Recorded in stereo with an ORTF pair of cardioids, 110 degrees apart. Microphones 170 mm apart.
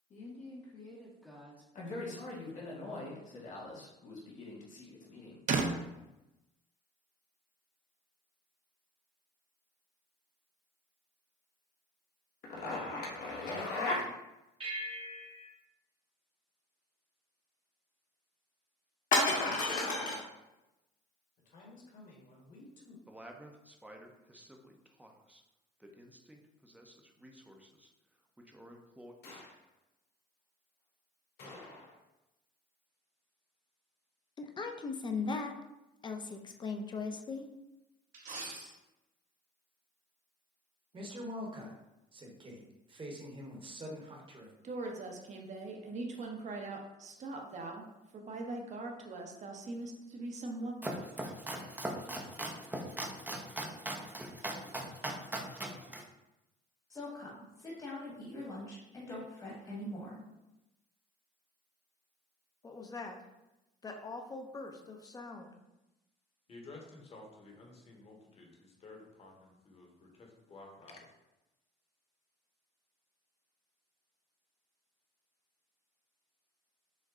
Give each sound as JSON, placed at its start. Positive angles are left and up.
{"t": 0.1, "sound": "a woman speaking", "azimuth_deg": 45, "distance_m": 1.0}
{"t": 1.8, "sound": "a man speaking", "azimuth_deg": 50, "distance_m": 1.9}
{"t": 5.5, "sound": "a door slam", "azimuth_deg": -50, "distance_m": 0.7}
{"t": 12.4, "sound": "a zipper", "azimuth_deg": 70, "distance_m": 1.5}
{"t": 14.6, "sound": "a bell", "azimuth_deg": -35, "distance_m": 0.9}
{"t": 19.1, "sound": "breaking glass", "azimuth_deg": 50, "distance_m": 1.5}
{"t": 21.4, "sound": "a man speaking", "azimuth_deg": 50, "distance_m": 1.7}
{"t": 23.1, "sound": "a man speaking", "azimuth_deg": -10, "distance_m": 0.8}
{"t": 29.2, "sound": "a gunshot", "azimuth_deg": 65, "distance_m": 2.5}
{"t": 34.4, "sound": "a woman speaking", "azimuth_deg": 25, "distance_m": 0.6}
{"t": 38.1, "sound": "a dropped coin", "azimuth_deg": -50, "distance_m": 1.6}
{"t": 40.9, "sound": "a man speaking", "azimuth_deg": -30, "distance_m": 1.2}
{"t": 44.6, "sound": "a woman speaking", "azimuth_deg": -45, "distance_m": 1.0}
{"t": 50.8, "sound": "chopping", "azimuth_deg": -10, "distance_m": 0.6}
{"t": 56.9, "sound": "a woman speaking", "azimuth_deg": 25, "distance_m": 1.3}
{"t": 62.6, "sound": "a woman speaking", "azimuth_deg": 20, "distance_m": 0.8}
{"t": 66.5, "sound": "a man speaking", "azimuth_deg": 40, "distance_m": 1.3}
{"t": 70.8, "sound": "cutlery clinking", "azimuth_deg": 40, "distance_m": 0.7}